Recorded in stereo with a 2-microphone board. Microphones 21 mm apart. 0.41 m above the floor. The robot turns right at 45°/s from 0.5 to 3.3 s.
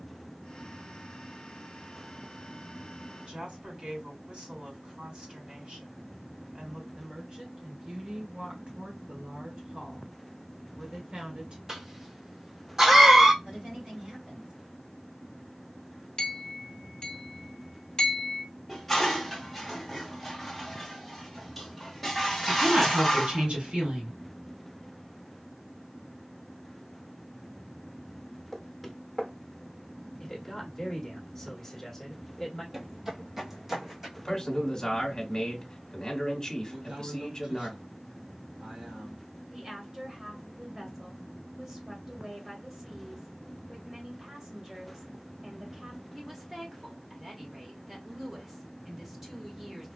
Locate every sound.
3.3 s a woman speaking: 50° right (ahead or behind), 2.5 m
7.0 s a woman speaking: 45° right (ahead or behind), 1.6 m
11.7 s a cough: 20° right (ahead or behind), 0.8 m
13.4 s a woman speaking: 50° right (ahead or behind), 2.5 m
16.2 s a clink: 30° left (ahead or behind), 1.1 m
18.7 s dishes clattering: centre (ahead or behind), 1.3 m
22.5 s a woman speaking: 55° right (ahead or behind), 2.5 m
28.5 s knocking: 5° left (ahead or behind), 0.7 m
30.2 s a man speaking: 15° left (ahead or behind), 1.5 m
32.7 s footsteps: 20° right (ahead or behind), 0.7 m; by 34.1 s 15° right (ahead or behind), 1.5 m
34.2 s a man speaking: 30° left (ahead or behind), 1.4 m
36.7 s a man speaking: 40° right (ahead or behind), 2 m
39.5 s a woman speaking: 30° right (ahead or behind), 1.2 m
46.1 s a woman speaking: 15° right (ahead or behind), 1.2 m